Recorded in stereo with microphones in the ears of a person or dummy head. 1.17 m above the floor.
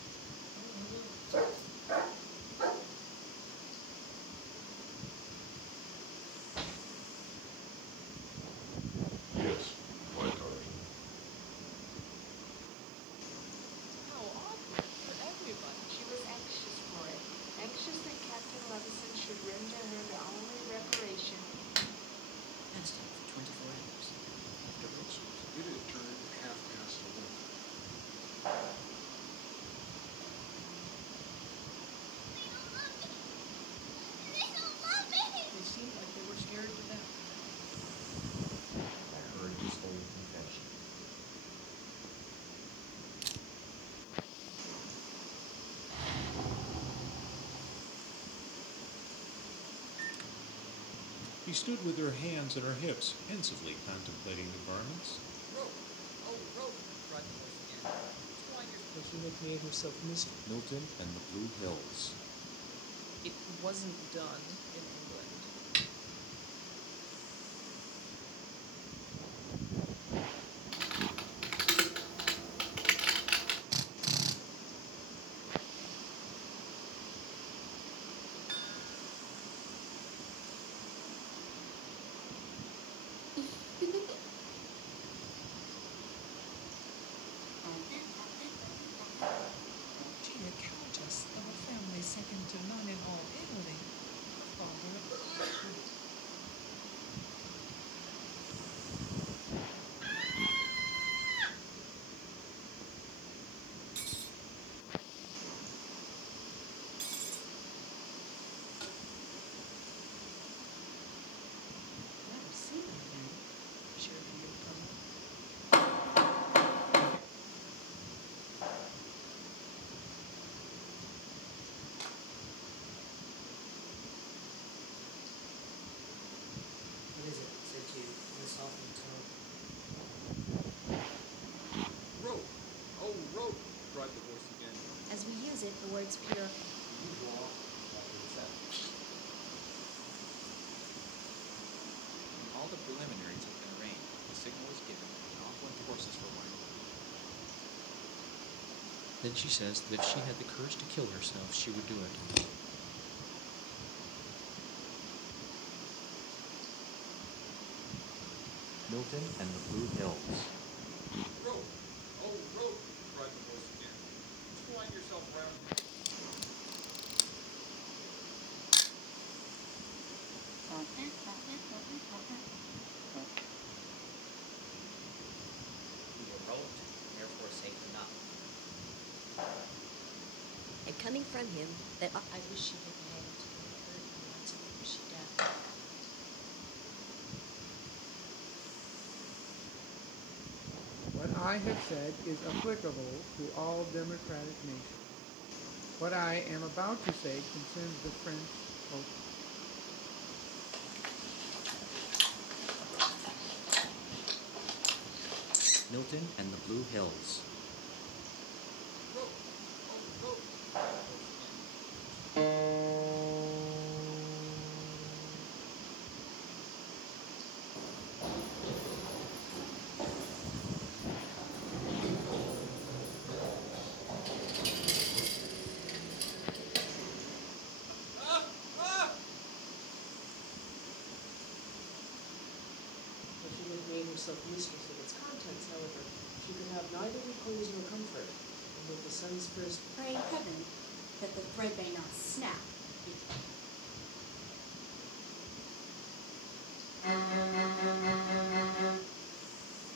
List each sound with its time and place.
0.6 s a dog barking: 65° right (ahead or behind), 5 m
6.5 s a door slam: 5° right (ahead or behind), 1.4 m
9.3 s a man speaking: 15° right (ahead or behind), 4 m
14.0 s a woman speaking: 35° right (ahead or behind), 0.9 m
15.9 s a woman speaking: 10° right (ahead or behind), 3 m
20.9 s a clap: 80° right, 1.9 m
22.7 s a man speaking: 75° right (ahead or behind), 2 m
25.6 s a man speaking: 5° left (ahead or behind), 2.5 m
32.4 s crying: 25° right (ahead or behind), 1.3 m
35.5 s a man speaking: 20° right (ahead or behind), 1.6 m
39.1 s a man speaking: 65° right (ahead or behind), 1.5 m
43.2 s a camera shutter: 40° right (ahead or behind), 0.8 m
45.9 s a whoosh: 40° right (ahead or behind), 1.8 m
50.0 s a microwave: 40° right (ahead or behind), 0.6 m
51.5 s a man speaking: 25° left (ahead or behind), 0.6 m
55.5 s a man speaking: 60° right (ahead or behind), 1.1 m
58.9 s a woman speaking: 20° left (ahead or behind), 1.0 m
60.5 s a man speaking: 20° left (ahead or behind), 0.6 m
63.2 s a woman speaking: 60° right (ahead or behind), 0.7 m
65.8 s a snare drum: 45° right (ahead or behind), 1.6 m
70.7 s typing on a keyboard: 5° right (ahead or behind), 1.4 m
73.7 s a drill: 20° right (ahead or behind), 0.8 m
78.5 s a chime: 15° right (ahead or behind), 2 m
83.4 s a giggle: 55° right (ahead or behind), 1.3 m
87.6 s a squeak: 60° right (ahead or behind), 2.5 m
90.2 s a woman speaking: 50° left (ahead or behind), 0.8 m
95.1 s a sneeze: 75° right (ahead or behind), 4.5 m
100.0 s a scream: 10° right (ahead or behind), 3 m
104.0 s cutlery clinking: 45° right (ahead or behind), 0.9 m
108.8 s tapping: 25° left (ahead or behind), 4 m
112.3 s a woman speaking: 60° right (ahead or behind), 2 m
115.7 s hammering: 40° left (ahead or behind), 0.6 m
122.0 s a clap: 45° right (ahead or behind), 4.5 m
127.1 s a man speaking: 40° right (ahead or behind), 3.5 m
132.2 s a man speaking: 10° left (ahead or behind), 0.8 m
135.1 s a woman speaking: 65° right (ahead or behind), 1.3 m
136.9 s a man speaking: 55° right (ahead or behind), 2.5 m
138.7 s a splash: centre (ahead or behind), 3 m
142.4 s a man speaking: 60° right (ahead or behind), 1.3 m
149.2 s a man speaking: 70° right (ahead or behind), 1.0 m
152.2 s scissors: 45° left (ahead or behind), 1.0 m
158.9 s a man speaking: 10° right (ahead or behind), 0.9 m
161.4 s a man speaking: 75° right (ahead or behind), 3 m
165.8 s a camera shutter: 20° left (ahead or behind), 0.5 m
170.7 s a squeak: 15° right (ahead or behind), 0.7 m
173.4 s tapping: 25° right (ahead or behind), 0.7 m
176.2 s a man speaking: 65° right (ahead or behind), 1.9 m
180.9 s a woman speaking: 60° right (ahead or behind), 0.5 m
182.3 s a woman speaking: 5° left (ahead or behind), 1.3 m
185.4 s a gunshot: 50° left (ahead or behind), 0.9 m
191.1 s a man speaking: 10° left (ahead or behind), 0.6 m
198.0 s a whoosh: 25° right (ahead or behind), 1.0 m
200.7 s chewing: 10° right (ahead or behind), 1.7 m
205.9 s a man speaking: 50° left (ahead or behind), 0.6 m
209.1 s a man speaking: 80° right, 1.6 m
212.4 s a guitar: 40° right (ahead or behind), 1.8 m
217.8 s running footsteps: 20° left (ahead or behind), 3.5 m; by 225.2 s 30° right (ahead or behind), 5.5 m
224.2 s a dropped coin: 45° right (ahead or behind), 1.7 m
227.9 s a scream: 80° right, 4.5 m
233.4 s a woman speaking: 15° left (ahead or behind), 1.9 m
240.0 s a woman speaking: 10° left (ahead or behind), 2.5 m
243.3 s a door slam: 35° right (ahead or behind), 2 m
247.0 s a violin: 45° left (ahead or behind), 1.5 m